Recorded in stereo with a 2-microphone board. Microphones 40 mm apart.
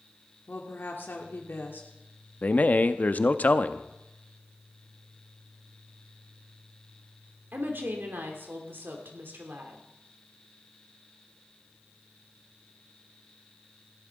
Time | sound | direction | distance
0.5 | a woman speaking | 60° left (ahead or behind) | 1.9 m
2.4 | a man speaking | 40° left (ahead or behind) | 0.7 m
7.5 | a woman speaking | 60° right (ahead or behind) | 2.5 m